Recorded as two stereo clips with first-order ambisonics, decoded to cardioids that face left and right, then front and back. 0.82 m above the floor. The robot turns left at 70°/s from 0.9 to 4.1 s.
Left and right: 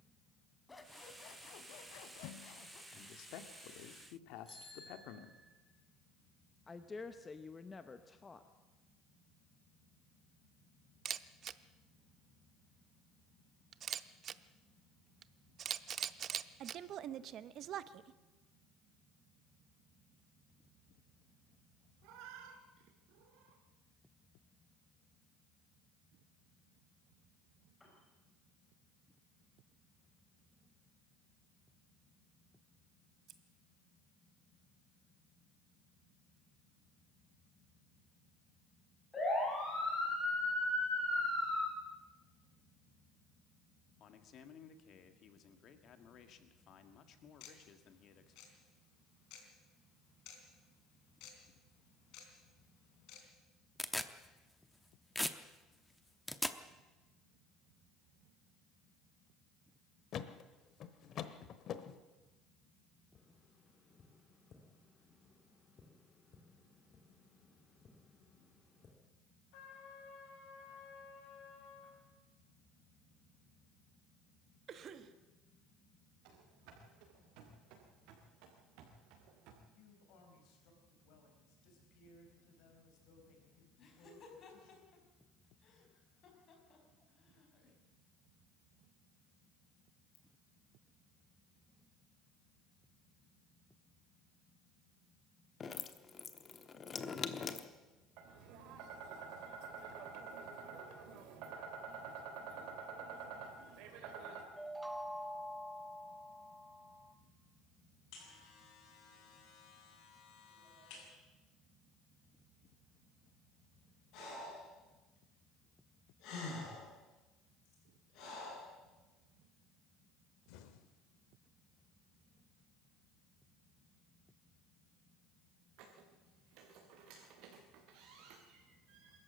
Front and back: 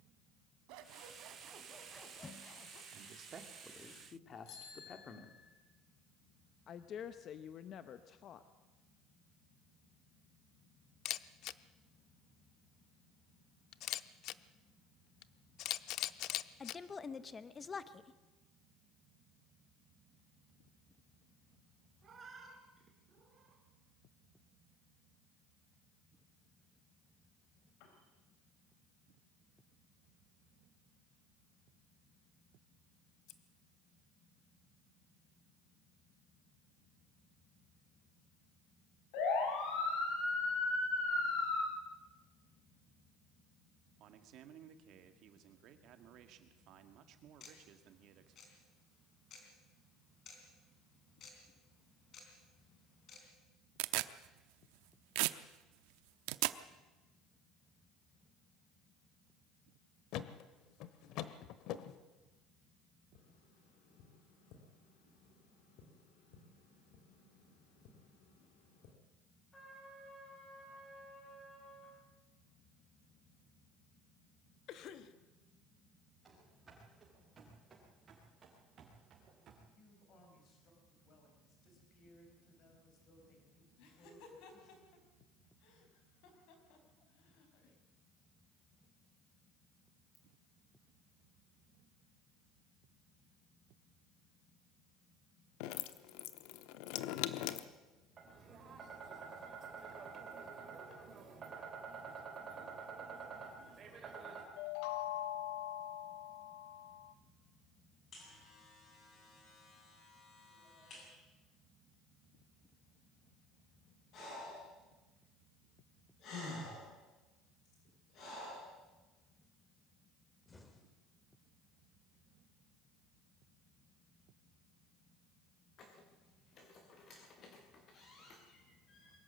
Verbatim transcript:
And respectfully, he passed the peppermint. I dare say you were never taught. A dimple in the chin is lucky. On examining the cave, he was in great admiration to find much more riches than he had expected.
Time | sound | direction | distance
0.7 | scissors | 170° left | 1.4 m
2.9 | a man speaking | 145° left | 1.7 m
4.5 | a bicycle bell | 5° left | 7.5 m
6.7 | a woman speaking | 25° left | 0.7 m
11.1 | a camera shutter | 35° right | 0.5 m
16.6 | a woman speaking | 65° right | 0.7 m
22.0 | a cat meowing | 110° right | 2.5 m
27.8 | a piano | 10° left | 4 m
33.3 | scissors | 35° right | 1.3 m
39.1 | a siren | 15° left | 7 m
44.0 | a man speaking | 140° left | 1.7 m
47.4 | ticking | 55° left | 3.5 m
53.8 | tearing paper | straight behind | 0.7 m
60.1 | a thud | 35° left | 1.1 m
63.1 | tapping | 25° left | 3 m
69.5 | a trumpet | 80° left | 5.5 m
74.7 | a cough | 40° right | 1.2 m
76.2 | running footsteps | 105° right | 6.5 m
79.8 | a man speaking | 55° left | 5 m
83.8 | laughter | 30° left | 4.5 m
90.1 | a ringtone | 65° left | 7 m
95.6 | dripping | 20° left | 1.0 m
98.2 | tapping | 115° right | 3 m
104.6 | a chime | 5° right | 0.7 m
108.1 | a buzzer | 60° left | 7.5 m
114.1 | breathing | 50° left | 8.5 m
120.5 | an explosion | 80° left | 1.6 m
125.8 | a squeak | 60° right | 4 m